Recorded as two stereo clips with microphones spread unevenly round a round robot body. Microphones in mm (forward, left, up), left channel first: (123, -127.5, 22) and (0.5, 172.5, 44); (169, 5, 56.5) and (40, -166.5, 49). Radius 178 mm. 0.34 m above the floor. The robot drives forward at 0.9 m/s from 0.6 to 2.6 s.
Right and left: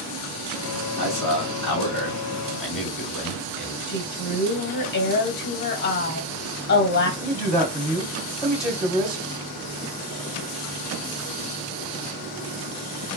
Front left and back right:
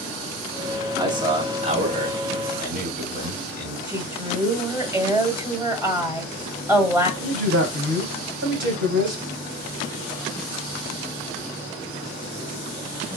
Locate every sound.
1.0 s a man speaking: 60° right, 2 m; by 3.8 s 110° right, 1.9 m
3.9 s a woman speaking: 60° right, 1.6 m
7.2 s a man speaking: 160° right, 3 m